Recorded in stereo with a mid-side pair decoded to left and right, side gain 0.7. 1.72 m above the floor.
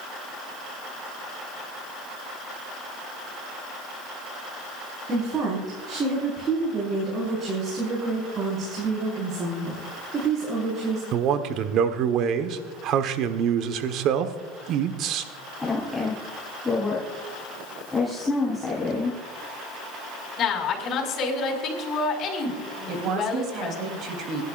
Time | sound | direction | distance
5.1 | a woman speaking | 35° right | 5.5 m
11.1 | a man speaking | 55° right | 1.4 m
15.6 | a woman speaking | 15° left | 4 m
20.4 | a woman speaking | 45° left | 5.5 m
22.9 | a woman speaking | 50° right | 3.5 m